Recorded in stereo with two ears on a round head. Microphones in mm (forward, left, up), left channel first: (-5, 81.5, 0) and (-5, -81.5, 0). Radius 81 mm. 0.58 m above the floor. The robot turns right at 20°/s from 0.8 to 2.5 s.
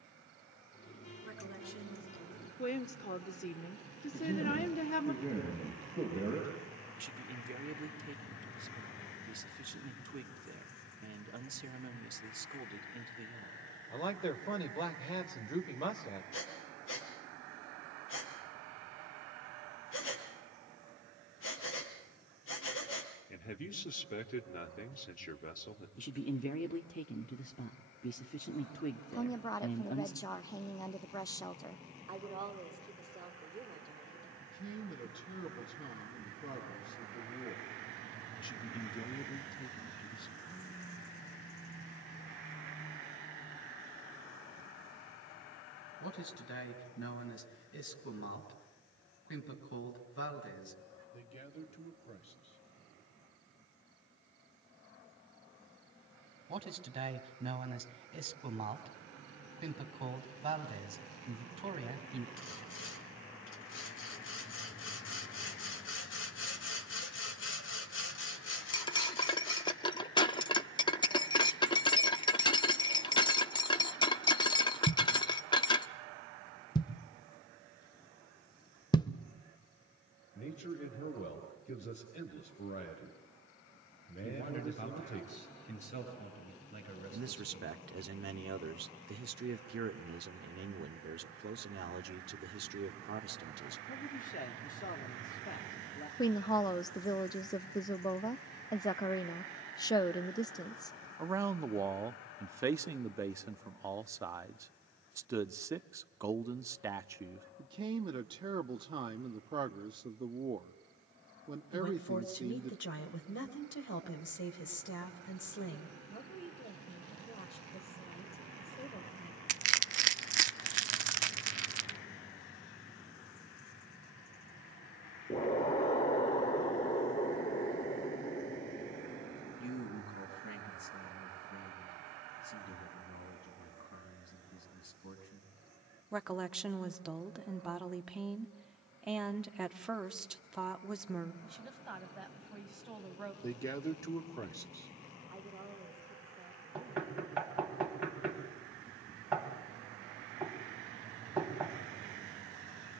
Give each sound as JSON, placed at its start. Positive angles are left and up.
{"t": 1.2, "sound": "a woman speaking", "side_deg": 80, "distance_m": 7.5}
{"t": 2.6, "sound": "a woman speaking", "side_deg": 40, "distance_m": 1.4}
{"t": 4.1, "sound": "a man speaking", "side_deg": 25, "distance_m": 9.5}
{"t": 7.0, "sound": "a man speaking", "side_deg": -50, "distance_m": 1.8}
{"t": 13.9, "sound": "a man speaking", "side_deg": 25, "distance_m": 2.0}
{"t": 16.3, "sound": "breathing", "side_deg": 80, "distance_m": 3.0}
{"t": 23.3, "sound": "a man speaking", "side_deg": 45, "distance_m": 1.6}
{"t": 26.0, "sound": "a man speaking", "side_deg": 45, "distance_m": 1.2}
{"t": 29.1, "sound": "a woman speaking", "side_deg": 20, "distance_m": 0.6}
{"t": 32.1, "sound": "a woman speaking", "side_deg": -25, "distance_m": 3.0}
{"t": 34.4, "sound": "a man speaking", "side_deg": 25, "distance_m": 7.0}
{"t": 38.4, "sound": "a man speaking", "side_deg": 25, "distance_m": 1.3}
{"t": 40.4, "sound": "a phone buzzing", "side_deg": 20, "distance_m": 8.0}
{"t": 46.0, "sound": "a man speaking", "side_deg": 75, "distance_m": 4.0}
{"t": 51.1, "sound": "a man speaking", "side_deg": 35, "distance_m": 3.0}
{"t": 56.5, "sound": "a man speaking", "side_deg": -30, "distance_m": 3.0}
{"t": 62.4, "sound": "sawing", "side_deg": 75, "distance_m": 1.8}
{"t": 68.7, "sound": "cutlery clinking", "side_deg": 25, "distance_m": 0.6}
{"t": 74.9, "sound": "a thud", "side_deg": 25, "distance_m": 1.0}
{"t": 80.3, "sound": "a man speaking", "side_deg": 40, "distance_m": 3.5}
{"t": 84.2, "sound": "a man speaking", "side_deg": 40, "distance_m": 7.0}
{"t": 87.1, "sound": "a man speaking", "side_deg": -60, "distance_m": 1.1}
{"t": 93.9, "sound": "a man speaking", "side_deg": 45, "distance_m": 1.6}
{"t": 96.2, "sound": "a woman speaking", "side_deg": 20, "distance_m": 0.6}
{"t": 101.2, "sound": "a man speaking", "side_deg": -15, "distance_m": 0.6}
{"t": 107.6, "sound": "a man speaking", "side_deg": -25, "distance_m": 0.6}
{"t": 111.7, "sound": "a woman speaking", "side_deg": 70, "distance_m": 2.5}
{"t": 116.1, "sound": "a woman speaking", "side_deg": 35, "distance_m": 2.5}
{"t": 119.5, "sound": "crushing", "side_deg": -45, "distance_m": 0.6}
{"t": 125.3, "sound": "an explosion", "side_deg": 30, "distance_m": 0.7}
{"t": 129.6, "sound": "a man speaking", "side_deg": 70, "distance_m": 4.0}
{"t": 136.1, "sound": "a woman speaking", "side_deg": -5, "distance_m": 1.2}
{"t": 141.4, "sound": "a woman speaking", "side_deg": 0, "distance_m": 3.5}
{"t": 143.4, "sound": "a man speaking", "side_deg": 20, "distance_m": 1.6}
{"t": 145.3, "sound": "a woman speaking", "side_deg": -15, "distance_m": 2.5}
{"t": 146.8, "sound": "knocking", "side_deg": -5, "distance_m": 3.0}